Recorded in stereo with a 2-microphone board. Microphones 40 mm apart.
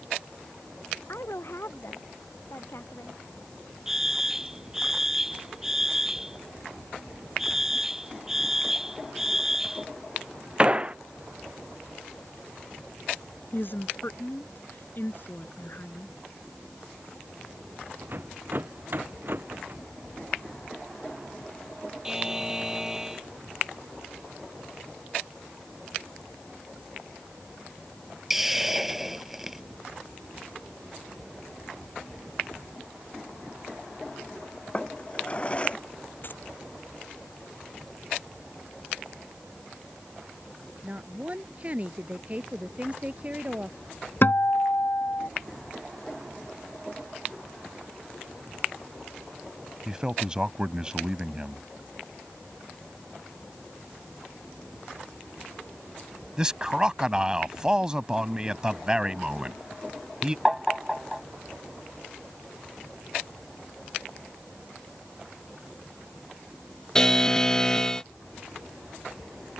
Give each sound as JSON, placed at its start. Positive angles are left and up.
{"t": 1.1, "sound": "a woman speaking", "side_deg": 70}
{"t": 3.9, "sound": "a fire alarm", "side_deg": -10}
{"t": 10.6, "sound": "a gunshot", "side_deg": -25}
{"t": 13.5, "sound": "a woman speaking", "side_deg": 55}
{"t": 18.0, "sound": "a rattle", "side_deg": -50}
{"t": 22.0, "sound": "a buzzer", "side_deg": -10}
{"t": 28.3, "sound": "a hiss", "side_deg": -5}
{"t": 34.7, "sound": "a drawer", "side_deg": 30}
{"t": 36.2, "sound": "keys jangling", "side_deg": 55}
{"t": 40.8, "sound": "a woman speaking", "side_deg": -30}
{"t": 44.2, "sound": "a guitar", "side_deg": 60}
{"t": 49.9, "sound": "a man speaking", "side_deg": -20}
{"t": 56.4, "sound": "a man speaking", "side_deg": -20}
{"t": 60.5, "sound": "tapping", "side_deg": -10}
{"t": 67.0, "sound": "a buzzer", "side_deg": 15}